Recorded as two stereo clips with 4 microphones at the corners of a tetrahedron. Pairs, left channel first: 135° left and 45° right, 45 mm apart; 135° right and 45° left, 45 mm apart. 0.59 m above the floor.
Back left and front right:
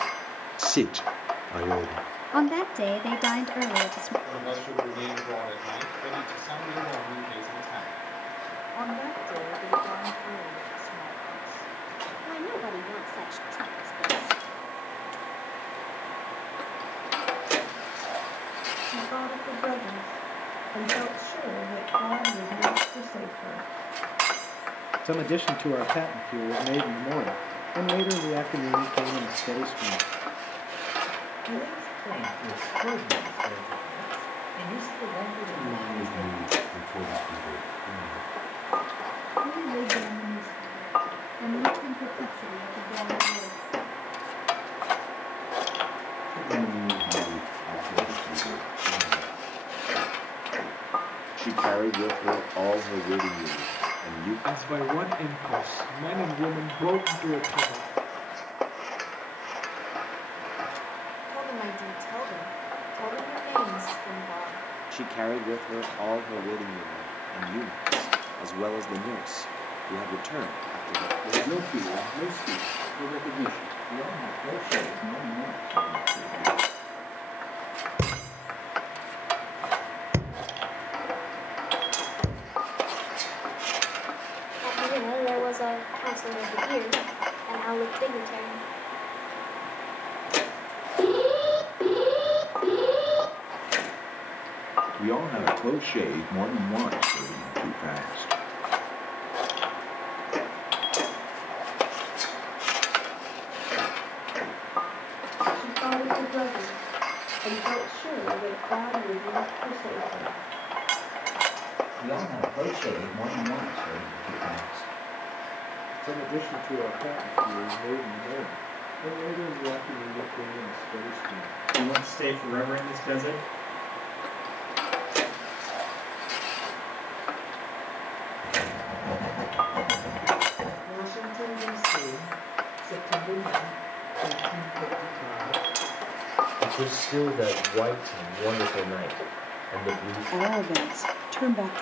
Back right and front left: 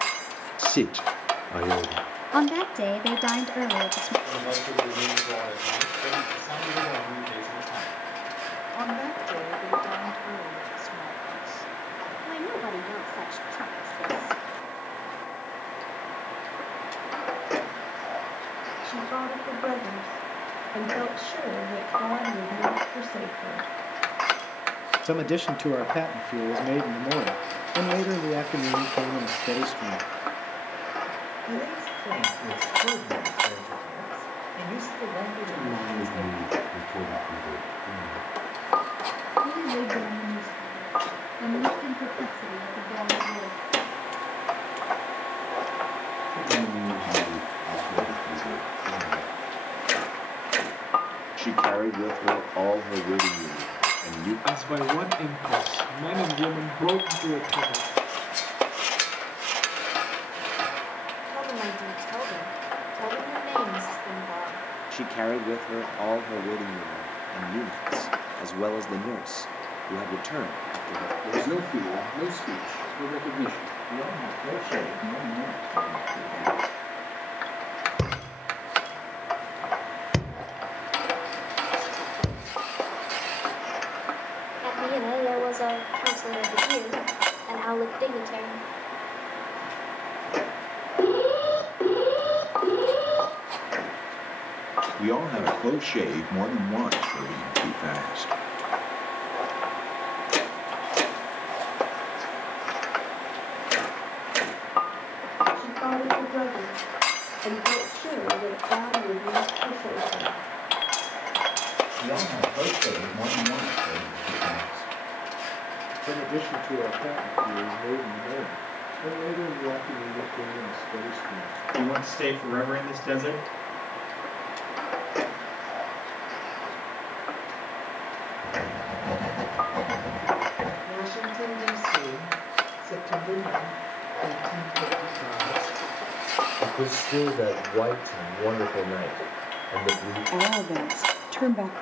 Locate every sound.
0.6 s a man speaking: 105° right, 0.6 m
2.3 s a woman speaking: 175° left, 0.7 m
4.2 s a man speaking: straight behind, 3 m
8.8 s a woman speaking: 140° left, 1.8 m
12.2 s a woman speaking: 140° right, 0.9 m
18.8 s a woman speaking: 115° left, 2 m
25.1 s a man speaking: 120° left, 0.6 m
31.5 s a man speaking: 80° left, 2.5 m
35.4 s a man speaking: 170° left, 1.4 m
39.4 s a woman speaking: 135° left, 7 m
46.3 s a man speaking: 95° left, 6 m
51.4 s a man speaking: 75° left, 1.0 m
54.5 s a man speaking: straight ahead, 1.6 m
61.3 s a woman speaking: 100° left, 2.0 m
64.9 s a man speaking: 90° right, 0.5 m
71.2 s a man speaking: 85° left, 8 m
73.9 s a man speaking: 120° left, 6 m
78.0 s a thud: 45° right, 0.5 m
84.6 s a woman speaking: 85° left, 1.8 m
91.0 s an alarm: 160° right, 2.5 m
95.0 s a man speaking: 115° left, 1.2 m
105.5 s a woman speaking: 175° left, 2.5 m
112.0 s a man speaking: 70° left, 4 m
116.0 s a man speaking: 125° left, 6.5 m
121.8 s a man speaking: 115° left, 7.5 m
128.4 s writing: 130° left, 5 m
130.9 s a woman speaking: 120° left, 8 m
136.6 s a man speaking: 175° right, 2.5 m
140.3 s a woman speaking: 60° left, 0.8 m